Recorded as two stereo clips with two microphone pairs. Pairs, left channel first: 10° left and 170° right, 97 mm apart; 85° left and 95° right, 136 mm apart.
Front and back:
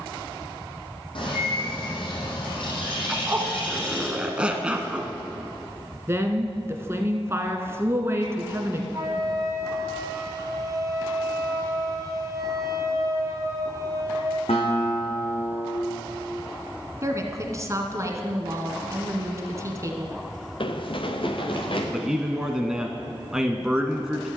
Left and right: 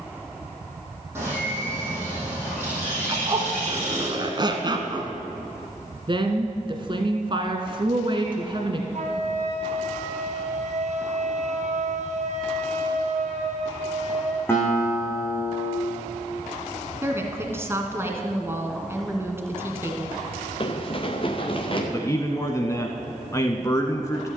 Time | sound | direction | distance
1.1 | a bird | 20° right | 6.5 m
3.1 | a zipper | 100° right | 1.3 m
6.1 | a woman speaking | 120° right | 1.4 m
8.9 | a flute | 115° right | 2.5 m
14.5 | a guitar | 15° left | 5.5 m
17.0 | a woman speaking | 150° right | 1.9 m
20.6 | running footsteps | 40° left | 1.5 m
21.9 | a man speaking | 110° left | 1.1 m